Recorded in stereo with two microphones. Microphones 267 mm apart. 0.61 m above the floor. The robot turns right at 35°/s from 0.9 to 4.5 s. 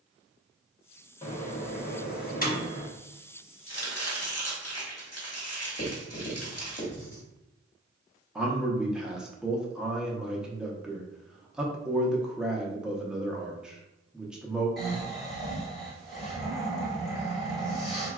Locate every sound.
1.2 s a microwave: 25° left (ahead or behind), 0.8 m; by 2.9 s 30° left (ahead or behind), 0.8 m
3.7 s chopping: 50° left (ahead or behind), 1.2 m; by 6.8 s 65° left (ahead or behind), 1.2 m
5.8 s writing: 30° left (ahead or behind), 1.2 m
8.3 s a man speaking: 5° right (ahead or behind), 0.6 m
14.8 s snoring: centre (ahead or behind), 1.4 m